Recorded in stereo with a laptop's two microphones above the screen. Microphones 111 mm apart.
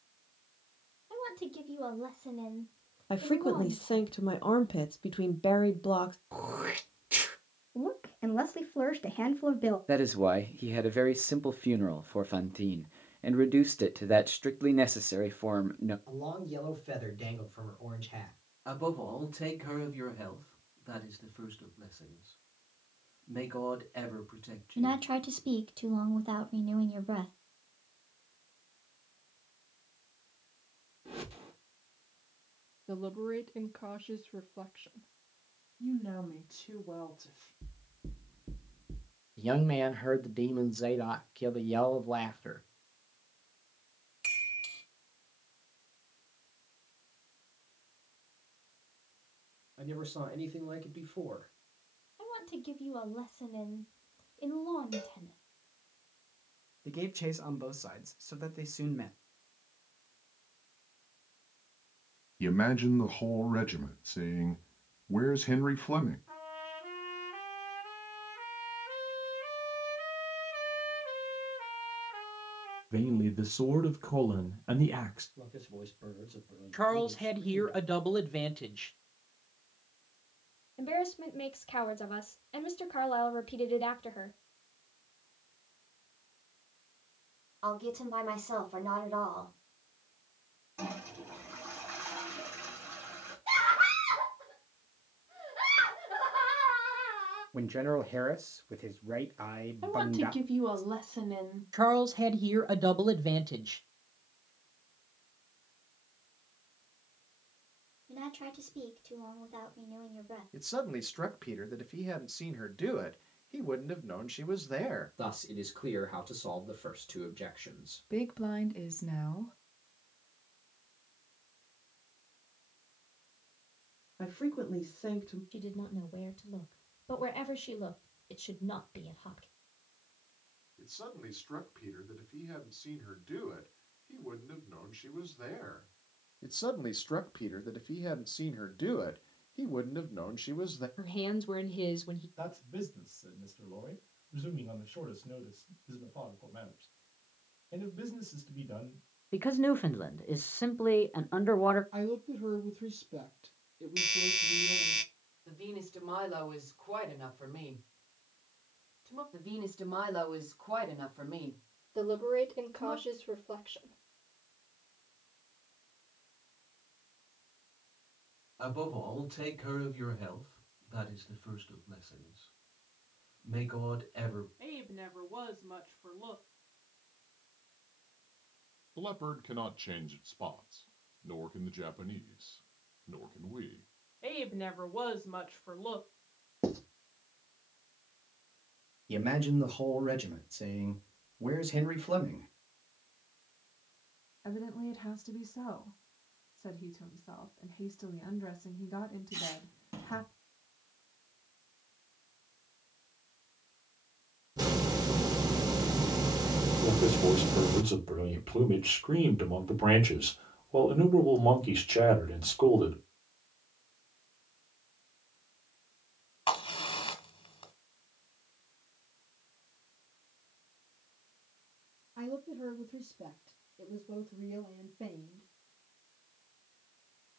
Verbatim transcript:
I want to give you a lesson in... I frequently sank to my armpits between buried blocks. Look, and Leslie flourished a handful of bills. That is why he had a very simple funeral for Fantine, and reduced it to that strictly necessary form. No. A long yellow feather dangled from her orange hat. Above all, take care of your health. That is the first of blessings. May God ever protect you. Do not try to speak too long without renewing your breath. Deliberate and cautious reflection. You know me too well to... F- the young man heard the demon Zadok give a yell of laughter. I never saw anything like it before. I want to give you a lesson in, in lawn tennis. They gave chase on both sides, so that they soon met. You imagine the whole regiment saying, "Where's Henry Fleming?" Vainly the sword of Colin and the axe. Charles had here a double advantage. Embarrassment makes cowards of us, and Mister Carlyle repeated it after her. I'll get him by myself, or not at all. When General Harris, with his right eye bunged up... I want to give you a lesson in... Charles had here a double advantage. Do not try to speak too long without renewing your breath. It suddenly struck Peter that if he hadn't seen her do it, he wouldn't have known she was there. Thus, it is clear how to solve the first two objections. Big Blind is now... I frequently sank to... She did not know where to look. But wherever she looked, it should not be at Hopkins. It suddenly struck Peter that if he hadn't seen her do it, he wouldn't have known she was there. It suddenly struck Peter that if he hadn't seen her do it, he wouldn't have known she was there. Her hands were in his when he... That's business, said Mister Lloyd, resuming on the shortest notice his methodical manners. And if business is to be done... Because Newfoundland is simply an underwater... I looked at her with respect. It was both real and... The Venus de Milo is quite enough for me. The Venus de Milo is quite enough for me. Deliberate and cautious reflection. Above all, take care of your health. That is the first of blessings. May God ever... Abe never was much for look. The leopard cannot change its spots, nor can the Japanese, nor can we. Abe never was much for look. You imagine the whole regiment saying, "Where's Henry Fleming?" Evidently it has to be so, said he to himself, and hastily undressing he got into bed, half... Raucous-voiced birds of brilliant plumage screamed among the branches, while innumerable monkeys chattered and scolded. I looked at her with respect. It was both real and feigned.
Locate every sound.
1.1 s a woman speaking: 55° right (ahead or behind), 1.3 m
3.1 s a woman speaking: 50° left (ahead or behind), 0.6 m
6.3 s throat clearing: 15° right (ahead or behind), 0.8 m
7.8 s a woman speaking: 15° left (ahead or behind), 0.7 m
9.9 s a man speaking: 20° right (ahead or behind), 0.7 m
16.1 s a man speaking: 75° right (ahead or behind), 3 m
18.6 s a man speaking: 20° right (ahead or behind), 1.8 m
24.8 s a woman speaking: 50° right (ahead or behind), 0.7 m
31.1 s a whoosh: 65° right (ahead or behind), 1.8 m
32.9 s a woman speaking: 10° right (ahead or behind), 0.6 m
35.8 s a woman speaking: centre (ahead or behind), 1.1 m
37.6 s knocking: 60° right (ahead or behind), 1.9 m
39.4 s a man speaking: 5° left (ahead or behind), 0.6 m
44.2 s a chime: 10° right (ahead or behind), 1.7 m
49.8 s a man speaking: 65° right (ahead or behind), 1.5 m
52.2 s a woman speaking: 60° left (ahead or behind), 1.0 m
54.9 s a cowbell: 70° right (ahead or behind), 2.5 m
56.9 s a man speaking: 25° right (ahead or behind), 0.7 m
62.4 s a man speaking: 15° left (ahead or behind), 1.0 m
66.3 s a trumpet: 15° right (ahead or behind), 1.9 m
72.9 s a man speaking: 25° right (ahead or behind), 0.6 m
75.4 s a man speaking: 75° right (ahead or behind), 2.5 m
76.7 s a man speaking: 5° left (ahead or behind), 0.8 m
80.8 s a woman speaking: 60° left (ahead or behind), 0.8 m
87.6 s a woman speaking: 65° right (ahead or behind), 2.5 m
90.8 s a toilet flushing: 20° right (ahead or behind), 1.9 m
93.5 s a scream: 65° right (ahead or behind), 2.5 m
97.5 s a man speaking: 25° right (ahead or behind), 0.7 m
99.8 s a woman speaking: 50° right (ahead or behind), 1.6 m
101.7 s a man speaking: 35° right (ahead or behind), 0.5 m
108.1 s a woman speaking: 85° right, 2 m
110.5 s a man speaking: 5° right (ahead or behind), 0.9 m
115.2 s a man speaking: 60° right (ahead or behind), 2.0 m
118.1 s a woman speaking: 10° left (ahead or behind), 0.7 m
124.2 s a woman speaking: 15° left (ahead or behind), 1.3 m
125.5 s a woman speaking: 65° left (ahead or behind), 1.1 m
130.8 s a man speaking: 5° right (ahead or behind), 2 m
136.4 s a man speaking: 40° left (ahead or behind), 0.8 m
141.0 s a woman speaking: 50° left (ahead or behind), 0.7 m
142.4 s a man speaking: 35° right (ahead or behind), 2.5 m
149.3 s a man speaking: 20° left (ahead or behind), 0.6 m
151.9 s a woman speaking: 70° right (ahead or behind), 1.2 m
154.0 s a doorbell: 5° right (ahead or behind), 0.8 m
155.5 s a woman speaking: 65° right (ahead or behind), 3 m
159.3 s a woman speaking: 45° right (ahead or behind), 1.7 m
161.9 s a woman speaking: 65° right (ahead or behind), 2.5 m
168.6 s a man speaking: 70° right (ahead or behind), 2.5 m
174.6 s a woman speaking: 35° right (ahead or behind), 1.8 m
179.0 s a man speaking: 45° right (ahead or behind), 0.7 m
184.2 s a woman speaking: 10° left (ahead or behind), 1.3 m
186.6 s writing: 25° right (ahead or behind), 1.1 m
189.1 s a man speaking: 65° right (ahead or behind), 1.8 m
194.4 s a woman speaking: 30° left (ahead or behind), 1.2 m
199.3 s a squeak: 25° right (ahead or behind), 1.3 m
204.6 s a hiss: 35° right (ahead or behind), 1.2 m
206.8 s a man speaking: 60° right (ahead or behind), 2.5 m
216.5 s a crack: 55° left (ahead or behind), 1.3 m
222.2 s a woman speaking: 70° right (ahead or behind), 1.4 m